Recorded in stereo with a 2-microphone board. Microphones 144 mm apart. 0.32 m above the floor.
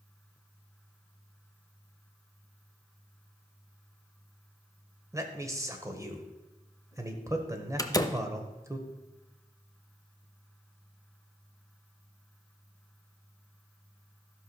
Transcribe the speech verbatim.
Let me suckle you. And he put the neck of the bottle to...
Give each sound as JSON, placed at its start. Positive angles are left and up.
{"t": 5.1, "sound": "a man speaking", "side_deg": -20, "distance_m": 1.3}
{"t": 7.8, "sound": "a door slam", "side_deg": 25, "distance_m": 0.6}